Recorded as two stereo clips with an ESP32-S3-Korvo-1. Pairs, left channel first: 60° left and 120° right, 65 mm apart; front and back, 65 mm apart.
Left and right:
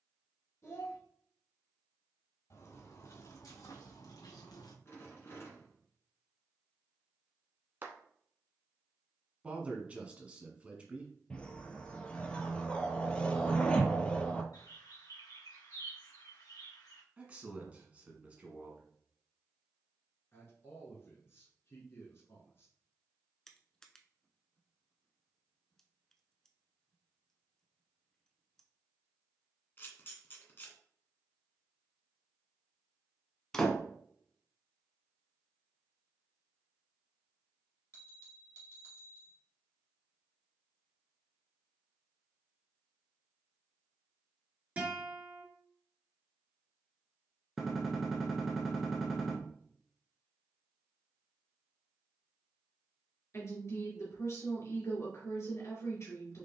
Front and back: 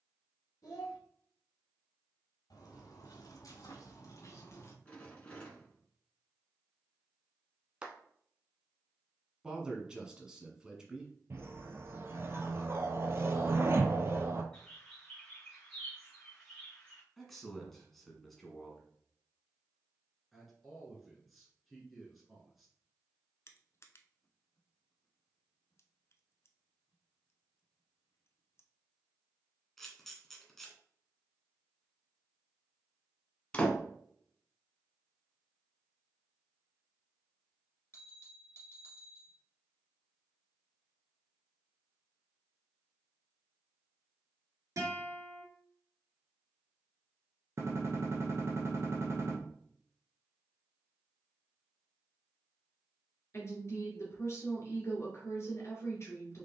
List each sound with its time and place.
0.6 s a child speaking: 15° left, 2 m
2.5 s footsteps: 15° left, 2.5 m; by 4.8 s 50° left, 1.4 m
4.8 s a rattle: 60° left, 1.7 m
7.8 s a clap: 120° right, 1.0 m
9.4 s a man speaking: 130° right, 1.1 m
11.3 s a whoosh: 130° left, 0.8 m
14.5 s a bird: 75° left, 2.0 m
17.2 s a man speaking: 85° right, 1.6 m
20.3 s a man speaking: 95° left, 1.5 m
23.5 s crushing: 20° right, 0.6 m
29.8 s a camera shutter: 80° left, 1.3 m
33.5 s a door slam: 5° right, 0.8 m
37.9 s a bell: 30° left, 2.0 m
44.8 s a guitar: 175° left, 2 m
47.6 s a gunshot: 155° left, 1.3 m
53.3 s a woman speaking: 30° left, 2.5 m